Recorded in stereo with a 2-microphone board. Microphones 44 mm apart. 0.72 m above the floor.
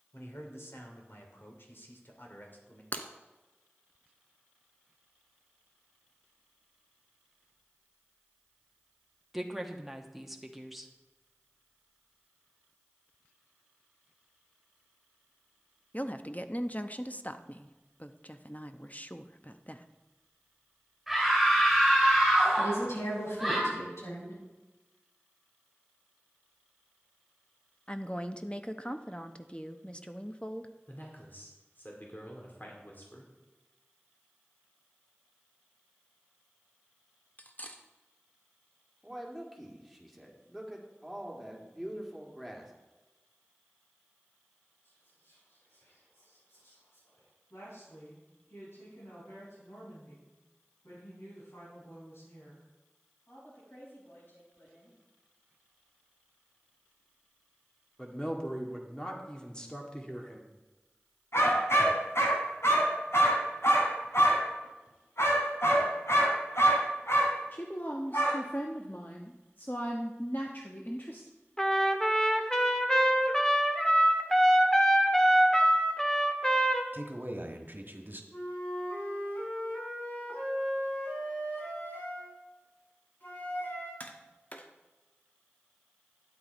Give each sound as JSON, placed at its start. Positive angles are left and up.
{"t": 0.1, "sound": "a man speaking", "side_deg": 70, "distance_m": 2.5}
{"t": 2.9, "sound": "breaking glass", "side_deg": 45, "distance_m": 1.1}
{"t": 9.3, "sound": "a woman speaking", "side_deg": -5, "distance_m": 1.2}
{"t": 15.9, "sound": "a woman speaking", "side_deg": 35, "distance_m": 0.6}
{"t": 21.1, "sound": "a scream", "side_deg": 0, "distance_m": 4.0}
{"t": 22.6, "sound": "a woman speaking", "side_deg": 80, "distance_m": 6.0}
{"t": 27.9, "sound": "a woman speaking", "side_deg": 25, "distance_m": 0.7}
{"t": 30.9, "sound": "a man speaking", "side_deg": 45, "distance_m": 2.5}
{"t": 37.4, "sound": "cutlery clinking", "side_deg": 35, "distance_m": 1.1}
{"t": 39.0, "sound": "a man speaking", "side_deg": 0, "distance_m": 2.5}
{"t": 44.8, "sound": "whispering", "side_deg": 70, "distance_m": 5.5}
{"t": 47.5, "sound": "a woman speaking", "side_deg": 80, "distance_m": 6.0}
{"t": 53.3, "sound": "a woman speaking", "side_deg": 55, "distance_m": 6.5}
{"t": 58.0, "sound": "a man speaking", "side_deg": 20, "distance_m": 2.0}
{"t": 61.3, "sound": "a dog barking", "side_deg": 80, "distance_m": 2.5}
{"t": 67.5, "sound": "a woman speaking", "side_deg": 45, "distance_m": 1.0}
{"t": 71.6, "sound": "a trumpet", "side_deg": 15, "distance_m": 1.1}
{"t": 76.9, "sound": "a man speaking", "side_deg": -50, "distance_m": 1.4}
{"t": 78.3, "sound": "a flute", "side_deg": 45, "distance_m": 4.5}
{"t": 84.0, "sound": "tapping", "side_deg": 35, "distance_m": 1.0}